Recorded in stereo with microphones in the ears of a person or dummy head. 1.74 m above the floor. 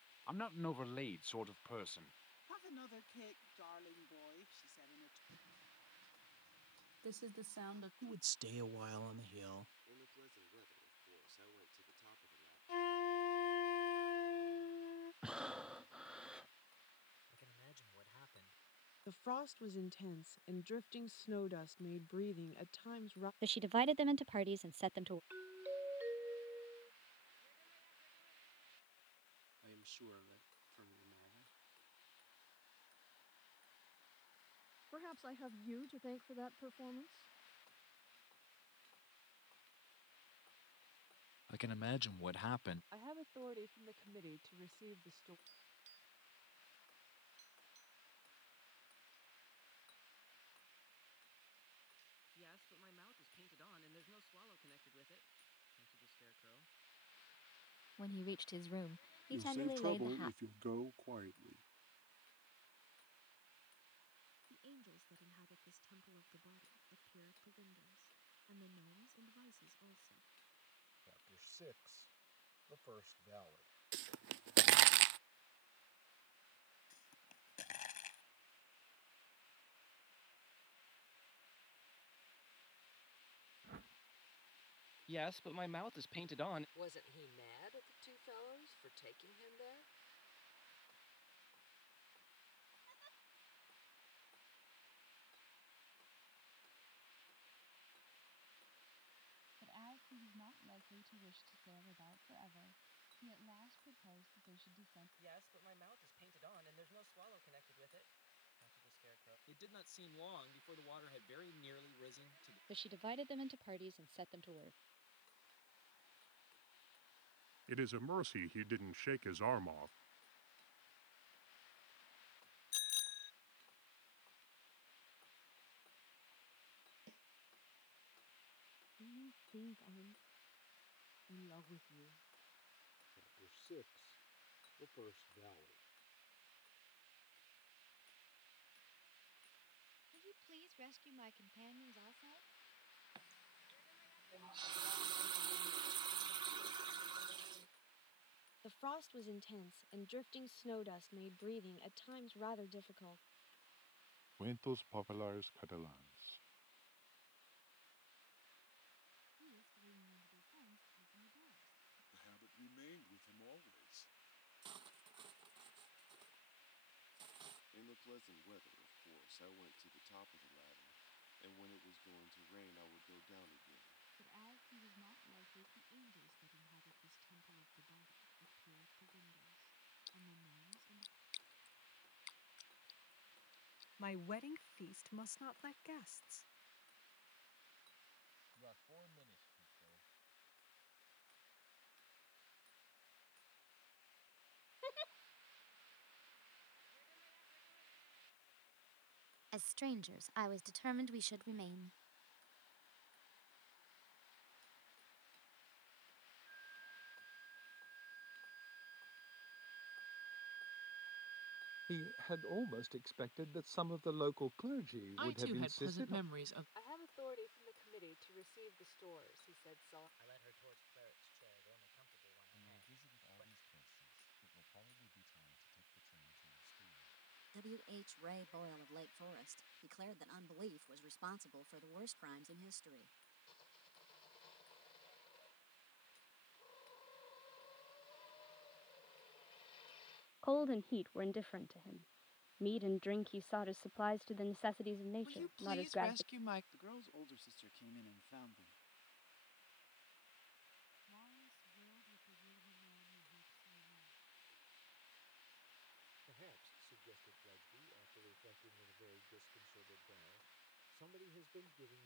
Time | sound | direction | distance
0.3 | a man speaking | 10° left (ahead or behind) | ?
2.5 | a woman speaking | 55° left (ahead or behind) | ?
5.3 | typing on a keyboard | 80° right | ?
8.0 | a man speaking | 70° right (ahead or behind) | ?
9.9 | a man speaking | 60° right (ahead or behind) | ?
12.7 | a flute | 45° left (ahead or behind) | ?
15.2 | breathing | 5° right (ahead or behind) | ?
17.3 | a man speaking | 60° left (ahead or behind) | ?
19.1 | a woman speaking | 35° left (ahead or behind) | ?
23.4 | a woman speaking | 30° right (ahead or behind) | ?
25.3 | a doorbell | 10° right (ahead or behind) | ?
29.6 | a man speaking | 80° right | ?
34.9 | a woman speaking | 5° left (ahead or behind) | ?
41.5 | a man speaking | 55° left (ahead or behind) | ?
42.9 | a woman speaking | 15° right (ahead or behind) | ?
45.5 | tapping | 35° right (ahead or behind) | ?
52.4 | a man speaking | centre (ahead or behind) | ?
58.0 | a woman speaking | 20° left (ahead or behind) | ?
59.3 | a man speaking | 40° right (ahead or behind) | ?
64.5 | a woman speaking | 65° right (ahead or behind) | ?
71.1 | a man speaking | 10° right (ahead or behind) | ?
73.9 | a pop | 50° right (ahead or behind) | ?
76.9 | a pop | 40° left (ahead or behind) | ?
83.6 | a whoosh | 50° right (ahead or behind) | ?
85.1 | a man speaking | 5° left (ahead or behind) | ?
86.8 | a woman speaking | 55° left (ahead or behind) | ?
92.9 | a giggle | 55° right (ahead or behind) | ?
99.6 | a woman speaking | 20° right (ahead or behind) | ?
105.2 | a man speaking | 45° right (ahead or behind) | ?
109.5 | a man speaking | 60° left (ahead or behind) | ?
112.7 | a woman speaking | 30° right (ahead or behind) | ?
117.7 | a man speaking | 65° right (ahead or behind) | ?
122.7 | a bicycle bell | 80° left | ?
127.1 | a snare drum | 55° right (ahead or behind) | ?
129.0 | a woman speaking | 25° left (ahead or behind) | ?
133.2 | a man speaking | 30° left (ahead or behind) | ?
140.1 | a woman speaking | 40° right (ahead or behind) | ?
143.2 | a running tap | 20° right (ahead or behind) | ?
148.6 | a woman speaking | 25° left (ahead or behind) | ?
154.4 | a man speaking | 15° right (ahead or behind) | ?
159.4 | a woman speaking | 85° right | ?
162.1 | a man speaking | 80° left | ?
164.6 | cutlery clinking | 15° right (ahead or behind) | ?
167.7 | a man speaking | 50° left (ahead or behind) | ?
174.2 | a woman speaking | 15° right (ahead or behind) | ?
175.8 | a woman speaking | 60° right (ahead or behind) | ?
180.1 | a splash | 80° left | ?
184.0 | a woman speaking | 40° left (ahead or behind) | ?
188.6 | a man speaking | 40° right (ahead or behind) | ?
194.8 | a giggle | 10° left (ahead or behind) | ?
199.5 | a woman speaking | 60° right (ahead or behind) | ?
206.5 | a flute | 45° right (ahead or behind) | ?
211.9 | a man speaking | 15° right (ahead or behind) | ?
215.2 | a woman speaking | 85° right | ?
216.8 | a woman speaking | 20° left (ahead or behind) | ?
220.2 | a man speaking | 60° right (ahead or behind) | ?
222.5 | a man speaking | 50° left (ahead or behind) | ?
227.5 | a woman speaking | 60° right (ahead or behind) | ?
233.5 | sawing | 25° left (ahead or behind) | ?
240.4 | a woman speaking | 10° left (ahead or behind) | ?
245.2 | a woman speaking | 65° left (ahead or behind) | ?
246.7 | a man speaking | 55° left (ahead or behind) | ?
251.1 | a woman speaking | 70° left (ahead or behind) | ?
256.3 | a man speaking | 40° right (ahead or behind) | ?